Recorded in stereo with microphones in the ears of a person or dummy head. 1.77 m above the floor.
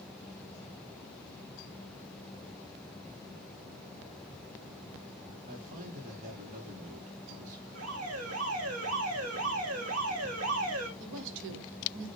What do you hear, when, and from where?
5.5 s a man speaking: 35° right (ahead or behind), 2 m
7.8 s an alarm: 75° right (ahead or behind), 2 m
11.0 s a woman speaking: 70° right (ahead or behind), 1.3 m